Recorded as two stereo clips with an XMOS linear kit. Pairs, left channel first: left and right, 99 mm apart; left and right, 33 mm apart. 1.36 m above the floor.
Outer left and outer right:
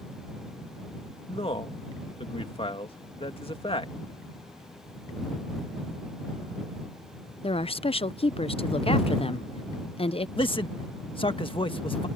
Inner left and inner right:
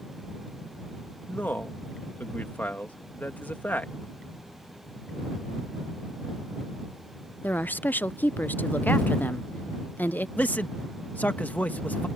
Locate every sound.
1.3 s a man speaking: 75° left (ahead or behind)
7.4 s a woman speaking: 85° left
10.4 s a man speaking: 65° left (ahead or behind)